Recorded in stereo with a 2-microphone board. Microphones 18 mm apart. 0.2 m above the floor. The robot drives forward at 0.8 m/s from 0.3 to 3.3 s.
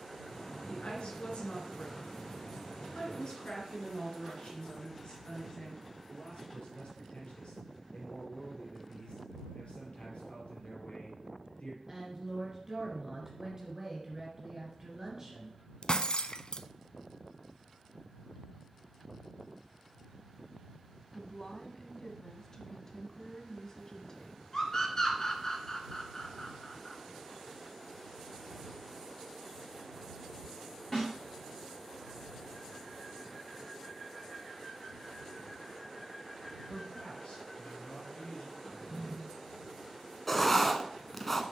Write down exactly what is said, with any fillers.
The ice was not broken, but it was cracking in all directions unexamined. Philosophers less pretentious and more worldly than these have sometimes felt in their way. The and Lord Dorimont went away directly after luncheon. The blind indifference to contemporary usage and taste. Perhaps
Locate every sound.
0.7 s a woman speaking: 60° left (ahead or behind), 3 m; by 5.9 s 50° left (ahead or behind), 3 m
6.1 s a man speaking: 70° left (ahead or behind), 4.5 m
11.9 s a woman speaking: 25° right (ahead or behind), 2.5 m
15.8 s breaking glass: 50° left (ahead or behind), 0.5 m
21.1 s a woman speaking: 30° left (ahead or behind), 1.4 m
24.5 s a scream: 30° left (ahead or behind), 2.5 m
30.9 s a snare drum: 20° left (ahead or behind), 5 m
36.7 s a man speaking: 65° left (ahead or behind), 4.5 m
38.6 s a drawer: 20° right (ahead or behind), 1.8 m
40.3 s writing: 10° left (ahead or behind), 0.9 m